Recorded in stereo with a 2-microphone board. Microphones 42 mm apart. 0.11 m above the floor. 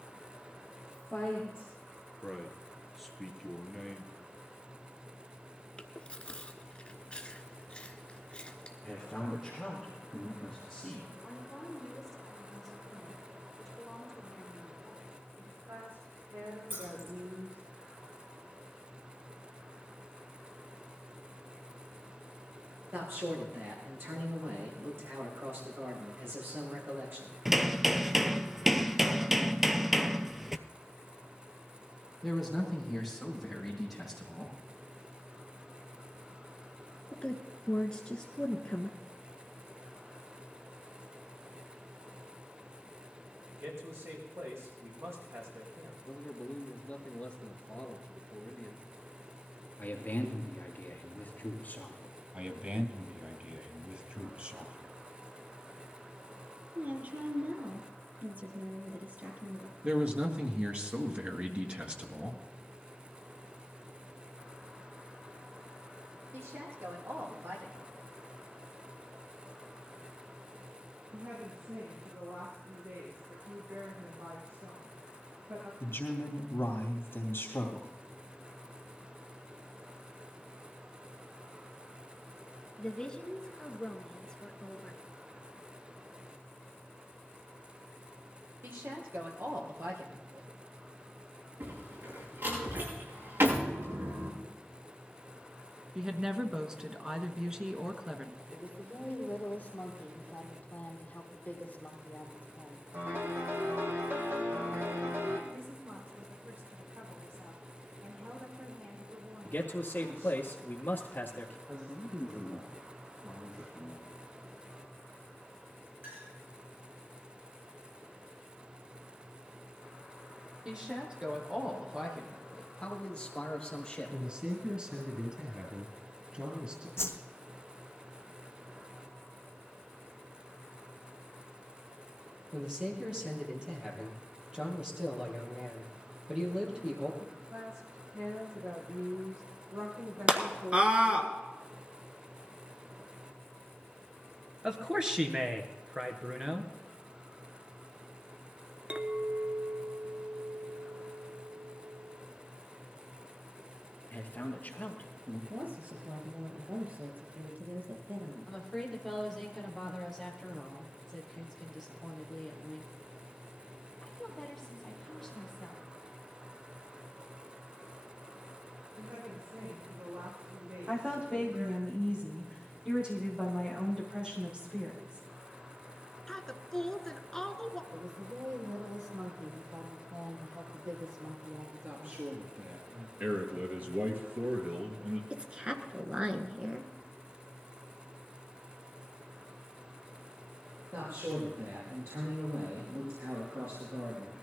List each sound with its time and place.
0.9 s a woman speaking: 20° right (ahead or behind), 3.5 m
2.2 s a man speaking: centre (ahead or behind), 1.9 m
5.8 s chewing: 25° left (ahead or behind), 1.3 m
8.8 s a man speaking: centre (ahead or behind), 3.5 m
11.2 s a woman speaking: centre (ahead or behind), 7.5 m
15.4 s a woman speaking: 80° right, 8.5 m
16.7 s keys jangling: 65° right (ahead or behind), 8 m
22.9 s a man speaking: 60° right (ahead or behind), 6.5 m
27.4 s hammering: 5° right (ahead or behind), 0.6 m
32.2 s a man speaking: centre (ahead or behind), 5 m
37.1 s a woman speaking: 25° left (ahead or behind), 1.2 m
43.5 s a man speaking: 75° right (ahead or behind), 5.5 m
46.1 s a man speaking: 30° left (ahead or behind), 2 m
49.8 s a man speaking: 45° left (ahead or behind), 2.5 m
52.3 s a man speaking: 40° right (ahead or behind), 2.5 m
56.8 s a woman speaking: 45° right (ahead or behind), 3.5 m
59.8 s a man speaking: 35° right (ahead or behind), 1.7 m
66.3 s a woman speaking: 75° right (ahead or behind), 4.5 m
71.1 s a woman speaking: 65° right (ahead or behind), 6 m
75.8 s a man speaking: 65° left (ahead or behind), 3 m
82.8 s a woman speaking: 20° left (ahead or behind), 1.6 m
88.6 s a woman speaking: 55° right (ahead or behind), 3 m
91.6 s a door slam: 80° right, 8 m
96.0 s a woman speaking: 15° right (ahead or behind), 1.1 m
98.5 s a woman speaking: 35° left (ahead or behind), 3.5 m
102.9 s a piano: 65° right (ahead or behind), 4 m
105.5 s a woman speaking: 50° right (ahead or behind), 6 m
109.5 s a man speaking: 50° left (ahead or behind), 2.0 m
111.7 s a man speaking: 20° right (ahead or behind), 5 m
116.0 s a clink: 60° right (ahead or behind), 5.5 m
120.7 s a woman speaking: 20° right (ahead or behind), 4 m
122.8 s a man speaking: 20° left (ahead or behind), 3 m
124.1 s a man speaking: 25° right (ahead or behind), 1.8 m
127.0 s a whoosh: 80° left, 1.1 m
132.5 s a man speaking: 20° right (ahead or behind), 3.5 m
137.2 s a woman speaking: 55° right (ahead or behind), 4 m
140.3 s a scream: 25° right (ahead or behind), 1.4 m
144.6 s a man speaking: 15° right (ahead or behind), 1.6 m
148.9 s a clink: 30° right (ahead or behind), 0.8 m
154.1 s a man speaking: 40° left (ahead or behind), 2 m
155.5 s a woman speaking: 50° right (ahead or behind), 4 m
158.5 s a woman speaking: 5° right (ahead or behind), 4 m
164.0 s a woman speaking: 10° left (ahead or behind), 4.5 m
169.0 s a woman speaking: 75° right (ahead or behind), 5.5 m
170.9 s a woman speaking: 25° right (ahead or behind), 5 m
176.3 s a woman speaking: 10° left (ahead or behind), 1.2 m
177.9 s a woman speaking: 50° right (ahead or behind), 4 m
181.8 s a man speaking: 50° right (ahead or behind), 1.8 m
183.2 s a man speaking: 45° right (ahead or behind), 2 m
185.3 s a woman speaking: 25° right (ahead or behind), 1.3 m
190.9 s a man speaking: 65° right (ahead or behind), 4 m